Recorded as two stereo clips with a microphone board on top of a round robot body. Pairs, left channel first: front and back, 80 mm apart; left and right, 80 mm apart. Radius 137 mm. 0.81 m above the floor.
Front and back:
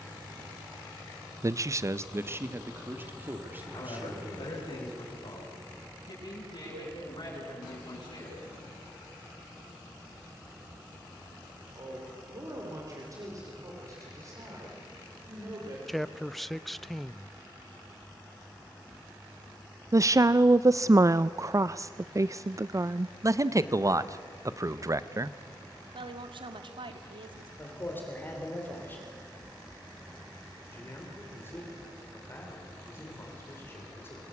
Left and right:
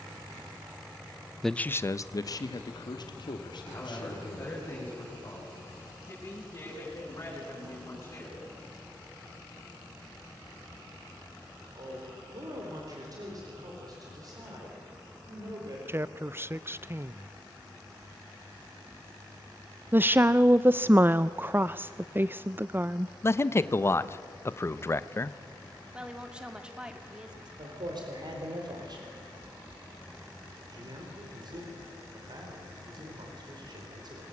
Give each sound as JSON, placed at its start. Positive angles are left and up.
{"t": 1.4, "sound": "a man speaking", "azimuth_deg": 175, "distance_m": 0.6}
{"t": 3.7, "sound": "a man speaking", "azimuth_deg": 25, "distance_m": 5.5}
{"t": 6.1, "sound": "a woman speaking", "azimuth_deg": 30, "distance_m": 8.5}
{"t": 11.8, "sound": "a woman speaking", "azimuth_deg": -130, "distance_m": 4.0}
{"t": 15.9, "sound": "a man speaking", "azimuth_deg": -85, "distance_m": 0.7}
{"t": 19.9, "sound": "a woman speaking", "azimuth_deg": -145, "distance_m": 0.5}
{"t": 23.2, "sound": "a man speaking", "azimuth_deg": 140, "distance_m": 0.9}
{"t": 25.9, "sound": "a woman speaking", "azimuth_deg": -170, "distance_m": 1.8}
{"t": 27.6, "sound": "a man speaking", "azimuth_deg": -65, "distance_m": 4.0}
{"t": 30.7, "sound": "a man speaking", "azimuth_deg": -60, "distance_m": 4.5}